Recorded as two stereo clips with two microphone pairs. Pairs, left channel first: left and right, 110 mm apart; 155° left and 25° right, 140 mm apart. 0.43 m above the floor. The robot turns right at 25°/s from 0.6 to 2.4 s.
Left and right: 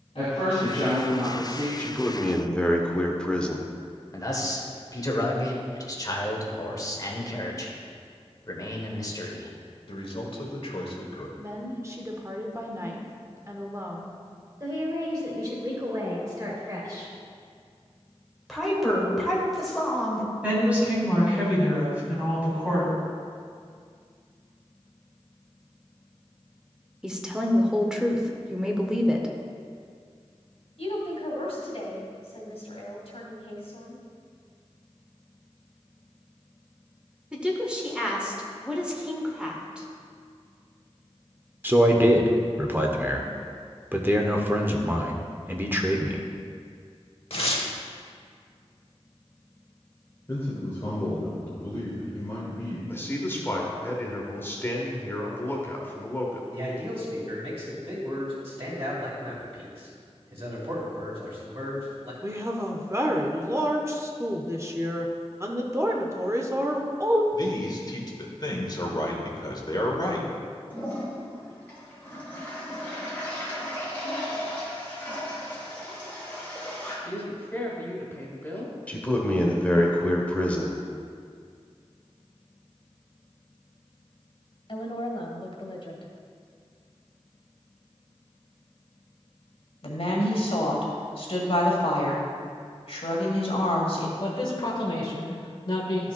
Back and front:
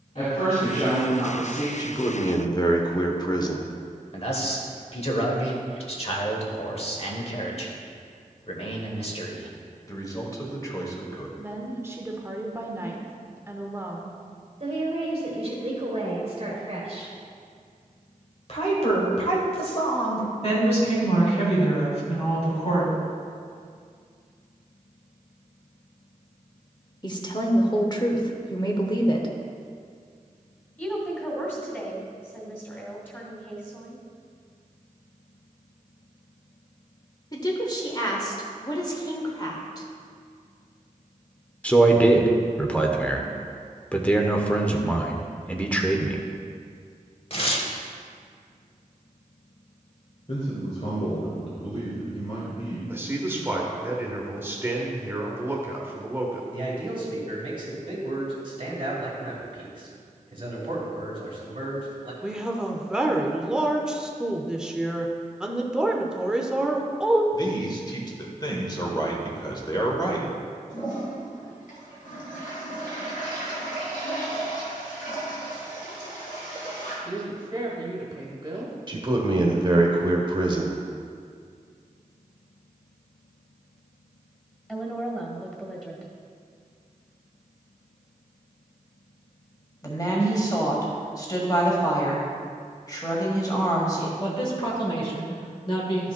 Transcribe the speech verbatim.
At first, Michelle would not speak. She put me in very queer prison. And thus Peter Rugg, his child, horse, and carriage remain a mystery. The result of the choice of good. Then she departed by night, and alone. So he arranged that you should leak away and start fresh. Piper, pipe the song! Then was King Mark heavy thereof, and all the court. He's telling the whole truth. You may believe it. You don't think her worse today, said Mister Ale, turning hastily. The Duke of She asked, what is kingcraft? So I did, replied the mayor, but they are no friends of mine, and betrayed me. Vincent was humbled to believe that he might meet. I see the spy at intervals standing here on the lookout for the locust. The ideal speaker makes the big words stand out like metal cubes. His unimportant words are submerged like... We have a very large school this year, and the dormitories are all... These teach that things are right because they are right. It isn't fair for you to pay the bill. She put me in a very queer prison. Eleanor alone looked belligerent. The man he sought stood by the fire, shrugging his arms. But this proclamation, not being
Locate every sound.
0.1 s a woman speaking: 120° left, 3 m; by 1.7 s 145° left, 3 m
1.8 s a man speaking: 145° left, 0.8 m; by 3.7 s 160° left, 0.8 m
4.1 s a man speaking: 135° left, 1.3 m
9.8 s a man speaking: 95° left, 1.4 m
11.4 s a woman speaking: 70° right, 0.9 m
14.6 s a woman speaking: 45° right, 2.0 m
18.5 s a woman speaking: straight behind, 1.6 m
20.4 s a woman speaking: 165° right, 3.5 m
27.0 s a woman speaking: 170° right, 0.9 m
30.8 s a woman speaking: 80° left, 2.5 m
37.3 s a woman speaking: 165° right, 1.2 m
41.6 s a man speaking: 135° right, 0.8 m
47.3 s tearing paper: 110° left, 0.9 m
50.3 s a man speaking: 150° left, 1.6 m
52.9 s a man speaking: 35° left, 1.2 m
56.5 s a man speaking: 70° right, 2.5 m
62.2 s a woman speaking: 100° right, 0.8 m
67.3 s a man speaking: 110° left, 1.3 m
70.7 s a toilet flushing: 165° left, 2.5 m
77.0 s a woman speaking: 25° left, 1.5 m
78.9 s a man speaking: 15° left, 1.2 m
84.7 s a woman speaking: 70° left, 1.9 m
89.8 s a woman speaking: 95° left, 1.7 m
94.2 s a man speaking: 110° left, 1.3 m